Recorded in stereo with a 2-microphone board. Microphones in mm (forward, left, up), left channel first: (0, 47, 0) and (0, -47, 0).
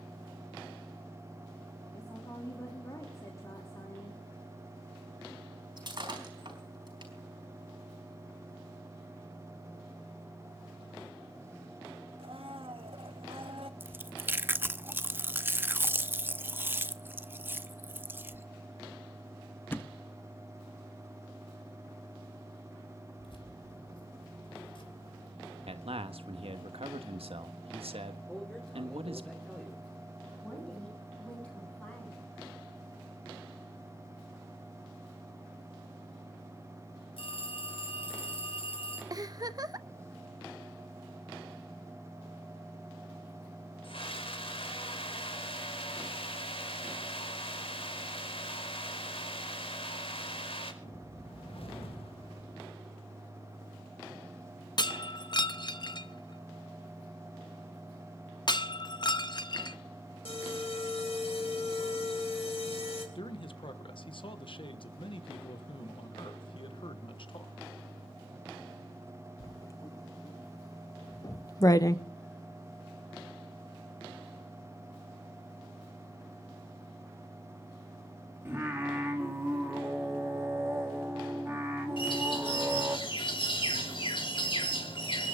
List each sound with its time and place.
1.9 s a woman speaking: 35° left (ahead or behind), 3 m
5.8 s breaking glass: 50° right (ahead or behind), 4.5 m
12.2 s a blender: 70° right (ahead or behind), 1.5 m
13.8 s chewing: 20° right (ahead or behind), 0.7 m
19.7 s a thud: 25° left (ahead or behind), 0.9 m
23.2 s keys jangling: 60° left (ahead or behind), 3 m
25.7 s a man speaking: 80° right, 1.4 m
28.3 s a man speaking: 5° left (ahead or behind), 4 m
30.4 s a woman speaking: 10° left (ahead or behind), 10 m
37.2 s a phone ringing: 70° left (ahead or behind), 6.5 m
39.1 s a giggle: 40° right (ahead or behind), 0.6 m
43.8 s a scream: 75° left (ahead or behind), 4.5 m
50.8 s a whoosh: 75° left (ahead or behind), 1.6 m
54.8 s breaking glass: 50° left (ahead or behind), 0.8 m
60.2 s an alarm: 75° left (ahead or behind), 3.5 m
63.1 s a man speaking: 60° left (ahead or behind), 1.3 m
69.4 s writing: 35° left (ahead or behind), 0.9 m
78.5 s singing: 25° right (ahead or behind), 3 m
82.0 s a bird: 60° left (ahead or behind), 3 m